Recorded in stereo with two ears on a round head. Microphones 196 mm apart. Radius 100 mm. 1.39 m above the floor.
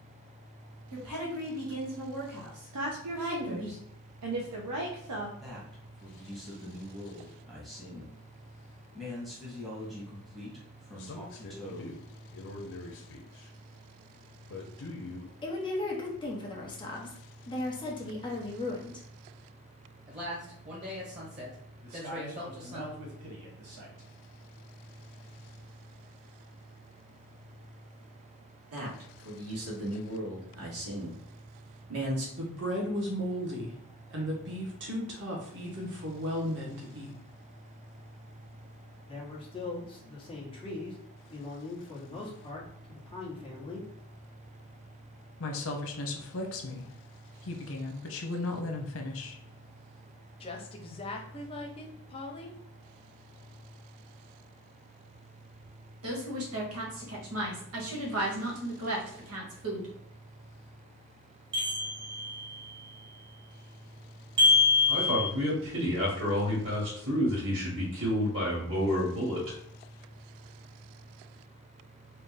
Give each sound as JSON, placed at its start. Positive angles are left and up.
{"t": 0.9, "sound": "a woman speaking", "side_deg": -65, "distance_m": 2.0}
{"t": 2.7, "sound": "a woman speaking", "side_deg": -80, "distance_m": 0.6}
{"t": 5.4, "sound": "a man speaking", "side_deg": -15, "distance_m": 1.0}
{"t": 10.9, "sound": "a man speaking", "side_deg": 55, "distance_m": 0.6}
{"t": 15.4, "sound": "a woman speaking", "side_deg": 20, "distance_m": 1.1}
{"t": 20.1, "sound": "a man speaking", "side_deg": -35, "distance_m": 1.1}
{"t": 21.8, "sound": "a man speaking", "side_deg": -70, "distance_m": 1.6}
{"t": 28.7, "sound": "a man speaking", "side_deg": -65, "distance_m": 1.5}
{"t": 32.4, "sound": "a woman speaking", "side_deg": -50, "distance_m": 1.2}
{"t": 39.1, "sound": "a man speaking", "side_deg": 25, "distance_m": 1.3}
{"t": 45.4, "sound": "a woman speaking", "side_deg": 60, "distance_m": 0.7}
{"t": 50.4, "sound": "a woman speaking", "side_deg": 25, "distance_m": 0.6}
{"t": 56.0, "sound": "a woman speaking", "side_deg": -70, "distance_m": 1.4}
{"t": 61.5, "sound": "a chime", "side_deg": -20, "distance_m": 1.2}
{"t": 64.9, "sound": "a man speaking", "side_deg": -55, "distance_m": 2.0}